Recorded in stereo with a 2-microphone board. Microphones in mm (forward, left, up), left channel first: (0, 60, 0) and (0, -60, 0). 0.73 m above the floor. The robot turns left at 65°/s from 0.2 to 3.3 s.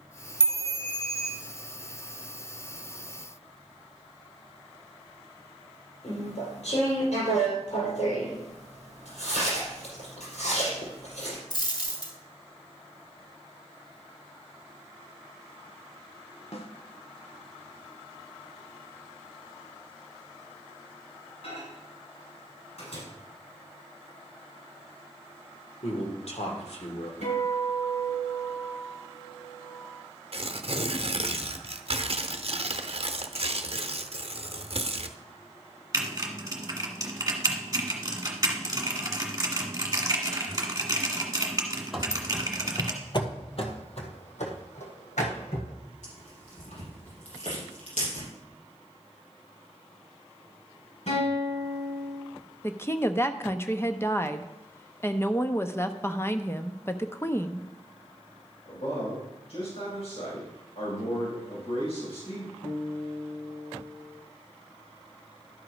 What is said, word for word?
Two, number part three. We will talk, if you will. The king of that country had died, and no one was left behind him but the queen. Above, just out of sight, are moored a brace of steep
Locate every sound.
0.4 s a chime: 25° right, 1.9 m; by 1.3 s 80° right, 1.9 m
6.0 s chewing: 75° left (ahead or behind), 4.5 m
11.5 s a dropped coin: 40° left (ahead or behind), 2 m
16.5 s a snare drum: 55° left (ahead or behind), 0.9 m
21.4 s a microwave: 60° left (ahead or behind), 5.5 m
25.8 s a man speaking: 65° left (ahead or behind), 2.5 m
27.2 s a guitar: 80° left, 5.5 m
30.3 s tearing paper: 55° right (ahead or behind), 0.7 m
35.9 s typing on a keyboard: 30° right (ahead or behind), 1.6 m
41.9 s running footsteps: centre (ahead or behind), 1.4 m; by 45.7 s 75° left (ahead or behind), 3 m
46.0 s tearing paper: 80° left, 5.5 m
51.1 s a guitar: 70° left (ahead or behind), 4.5 m
52.6 s a woman speaking: 20° left (ahead or behind), 0.5 m
58.6 s a man speaking: 75° left (ahead or behind), 4.5 m
62.6 s a guitar: 75° left (ahead or behind), 5 m